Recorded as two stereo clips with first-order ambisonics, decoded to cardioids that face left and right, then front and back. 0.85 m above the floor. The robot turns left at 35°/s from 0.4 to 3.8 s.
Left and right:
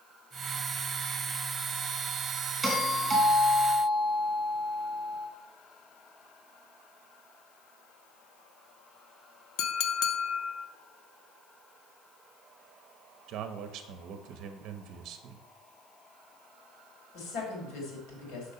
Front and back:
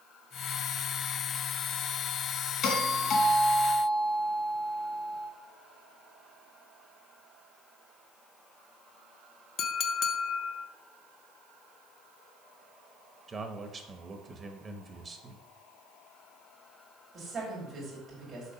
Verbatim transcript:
John Lexman looked at him enviously. The second visit to the guest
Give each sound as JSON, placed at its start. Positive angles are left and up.
{"t": 2.6, "sound": "a doorbell", "azimuth_deg": -5, "distance_m": 1.7}
{"t": 9.6, "sound": "a clink", "azimuth_deg": 60, "distance_m": 0.9}
{"t": 13.3, "sound": "a man speaking", "azimuth_deg": -115, "distance_m": 0.8}
{"t": 17.1, "sound": "a woman speaking", "azimuth_deg": 110, "distance_m": 4.5}